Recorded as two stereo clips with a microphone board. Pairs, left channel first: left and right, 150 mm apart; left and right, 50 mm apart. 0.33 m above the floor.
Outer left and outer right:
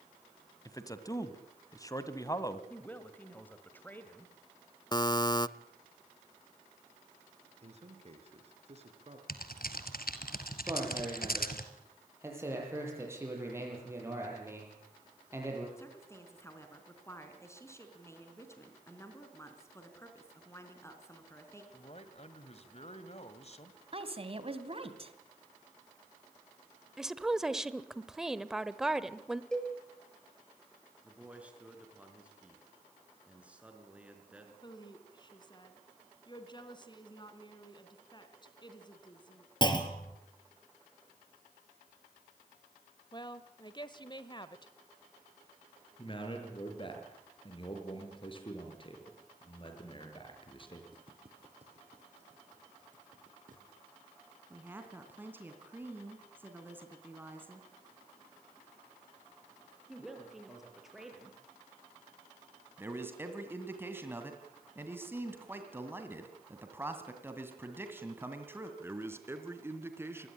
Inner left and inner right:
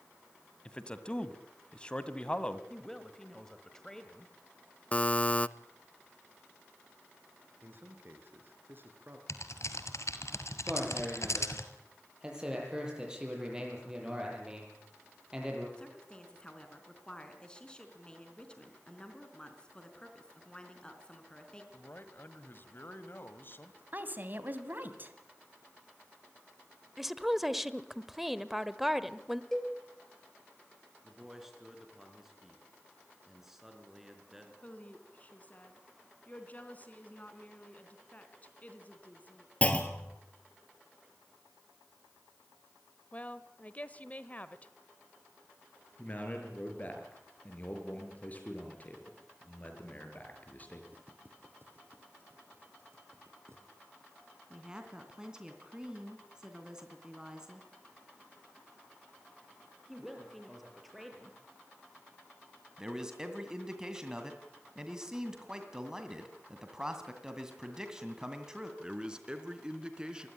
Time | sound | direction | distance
0.7 | a man speaking | 25° left (ahead or behind) | 1.9 m
2.7 | a woman speaking | 15° left (ahead or behind) | 2.0 m
4.9 | a buzzer | 30° left (ahead or behind) | 0.5 m
7.6 | a man speaking | 45° right (ahead or behind) | 4 m
9.3 | typing on a keyboard | 85° left | 2 m
10.7 | a man speaking | 15° right (ahead or behind) | 8.5 m
15.8 | a woman speaking | 20° left (ahead or behind) | 4.5 m
21.7 | a man speaking | 45° left (ahead or behind) | 2 m
23.9 | a woman speaking | 40° right (ahead or behind) | 2.5 m
27.0 | a woman speaking | 5° right (ahead or behind) | 1.1 m
29.5 | a cowbell | 5° left (ahead or behind) | 4 m
31.0 | a man speaking | 10° right (ahead or behind) | 5 m
34.6 | a woman speaking | 30° left (ahead or behind) | 3 m
39.6 | a clunk | 30° left (ahead or behind) | 2.5 m
43.1 | a woman speaking | 30° left (ahead or behind) | 1.1 m
46.0 | a man speaking | 35° left (ahead or behind) | 6 m
50.9 | footsteps | 30° right (ahead or behind) | 3 m
54.5 | a woman speaking | 15° right (ahead or behind) | 3 m
59.9 | a woman speaking | centre (ahead or behind) | 6.5 m
62.8 | a man speaking | 15° right (ahead or behind) | 2.5 m
68.8 | a man speaking | 15° right (ahead or behind) | 3 m